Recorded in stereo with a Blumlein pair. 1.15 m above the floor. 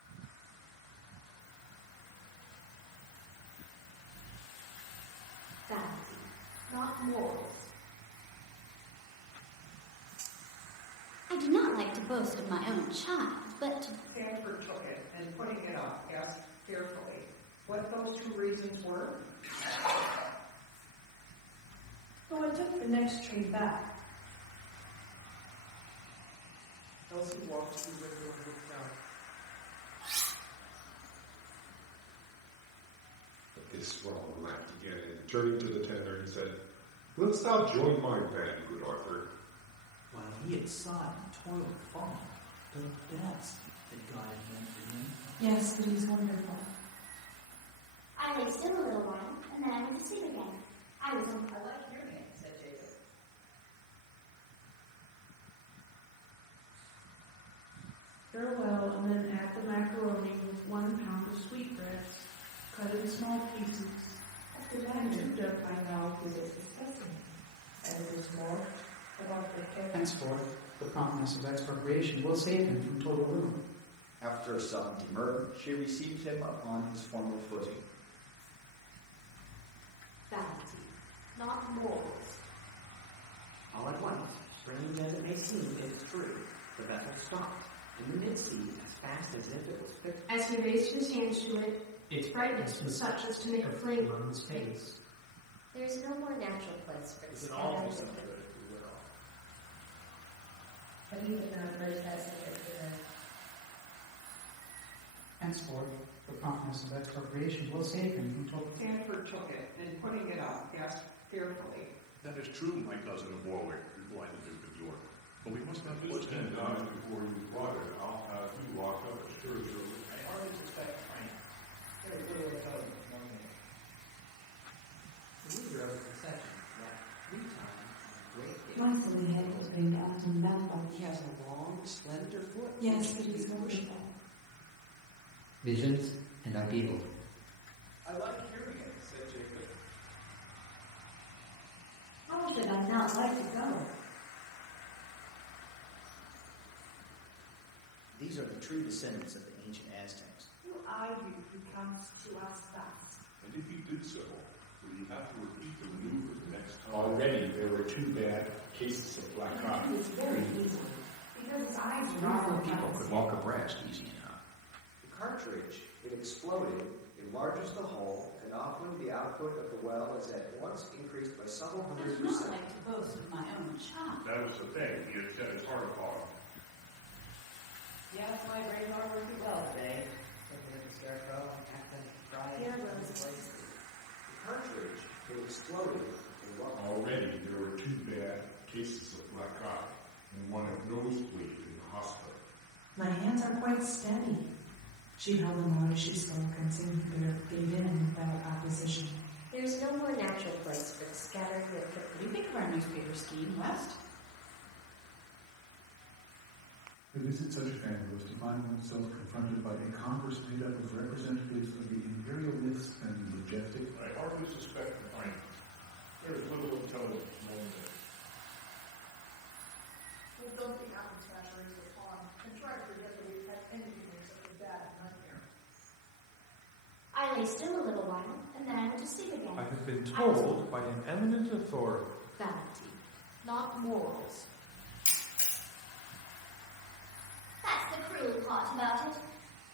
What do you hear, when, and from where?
5.7 s a woman speaking: 55° right, 0.8 m
11.3 s a woman speaking: 10° right, 0.5 m
14.1 s a woman speaking: 55° left, 0.8 m
19.4 s a splash: 35° left, 0.5 m
22.3 s a woman speaking: 5° right, 1.3 m
27.1 s a woman speaking: 15° right, 1.0 m
30.0 s cutlery clinking: 30° right, 0.5 m
33.6 s a man speaking: 40° right, 0.5 m
40.1 s a man speaking: 10° left, 0.8 m
45.4 s a woman speaking: 35° right, 1.2 m
48.2 s a woman speaking: 60° right, 1.1 m
51.5 s a woman speaking: 65° right, 1.4 m
58.3 s a woman speaking: 25° left, 0.8 m
64.5 s a woman speaking: 65° right, 1.4 m
69.9 s a man speaking: straight ahead, 1.0 m
74.2 s a man speaking: 5° right, 0.7 m
80.3 s a woman speaking: 45° left, 0.6 m
83.7 s a man speaking: 60° right, 0.5 m
90.3 s a woman speaking: 5° right, 1.6 m
95.7 s a woman speaking: 30° right, 0.7 m
97.3 s a man speaking: 20° right, 0.5 m
101.1 s a woman speaking: 5° right, 1.5 m
105.4 s a man speaking: 35° right, 1.3 m
108.7 s a woman speaking: 70° right, 0.6 m
112.2 s a man speaking: 5° right, 0.7 m
115.8 s a man speaking: 65° right, 1.4 m
120.0 s a man speaking: 65° right, 1.5 m
125.4 s a man speaking: 30° right, 0.6 m
128.8 s a woman speaking: 70° left, 0.8 m
130.9 s a woman speaking: 25° right, 0.6 m
132.8 s a woman speaking: 30° right, 0.8 m
135.6 s a man speaking: 5° right, 0.5 m
138.1 s a woman speaking: 20° right, 1.0 m
142.3 s a woman speaking: 55° left, 0.6 m
148.1 s a man speaking: 35° left, 0.5 m
150.6 s a woman speaking: 70° right, 1.5 m
153.4 s a man speaking: 45° right, 1.1 m
156.9 s a man speaking: 35° right, 1.2 m
159.5 s a woman speaking: 70° right, 1.4 m
162.2 s a man speaking: 15° right, 0.6 m
165.0 s a man speaking: 15° right, 1.1 m
172.0 s a woman speaking: 20° right, 1.3 m
174.2 s a man speaking: 65° right, 1.2 m
178.1 s a man speaking: 55° left, 0.5 m
182.5 s a woman speaking: 35° left, 0.5 m
184.3 s a man speaking: 10° right, 1.2 m
186.8 s a man speaking: 5° right, 1.6 m
193.0 s a woman speaking: straight ahead, 1.3 m
199.5 s a woman speaking: 35° left, 0.7 m
202.1 s a woman speaking: 20° left, 0.7 m
207.1 s a man speaking: 35° right, 1.2 m
213.9 s a man speaking: 60° right, 1.3 m
220.4 s a woman speaking: 60° right, 1.4 m
227.1 s a woman speaking: 40° right, 1.2 m
229.6 s a man speaking: straight ahead, 0.5 m
232.4 s a woman speaking: 20° left, 0.6 m
235.1 s a camera shutter: 55° left, 0.6 m
237.6 s a woman speaking: 20° right, 1.3 m